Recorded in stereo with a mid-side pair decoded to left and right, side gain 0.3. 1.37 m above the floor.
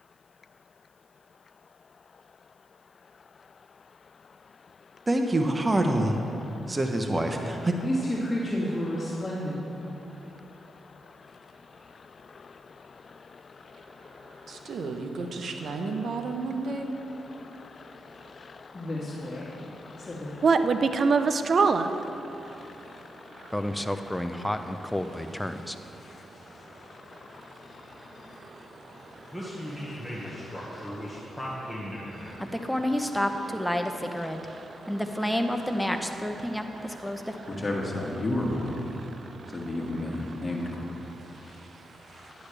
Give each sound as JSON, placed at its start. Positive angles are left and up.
{"t": 5.1, "sound": "a man speaking", "azimuth_deg": -25, "distance_m": 0.8}
{"t": 7.8, "sound": "a woman speaking", "azimuth_deg": 20, "distance_m": 2.0}
{"t": 14.5, "sound": "a woman speaking", "azimuth_deg": -70, "distance_m": 0.9}
{"t": 18.7, "sound": "a woman speaking", "azimuth_deg": 30, "distance_m": 1.8}
{"t": 20.4, "sound": "a woman speaking", "azimuth_deg": -55, "distance_m": 0.5}
{"t": 23.5, "sound": "a man speaking", "azimuth_deg": 10, "distance_m": 0.5}
{"t": 29.3, "sound": "a man speaking", "azimuth_deg": -5, "distance_m": 1.5}
{"t": 32.4, "sound": "a woman speaking", "azimuth_deg": 5, "distance_m": 0.8}
{"t": 37.5, "sound": "a man speaking", "azimuth_deg": 30, "distance_m": 1.9}